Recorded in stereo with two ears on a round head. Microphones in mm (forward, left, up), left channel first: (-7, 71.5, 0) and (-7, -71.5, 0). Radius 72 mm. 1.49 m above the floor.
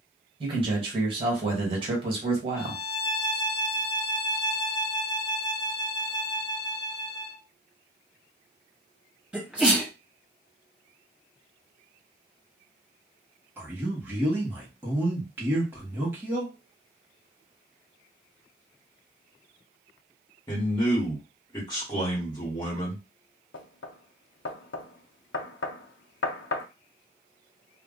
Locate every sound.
0.4 s a man speaking: 35° right (ahead or behind), 1.4 m
2.6 s a violin: 20° left (ahead or behind), 1.0 m
9.3 s a sneeze: 5° right (ahead or behind), 1.2 m
13.6 s a man speaking: 10° right (ahead or behind), 1.2 m
20.5 s a man speaking: 25° left (ahead or behind), 1.1 m
23.5 s knocking: 85° left, 0.5 m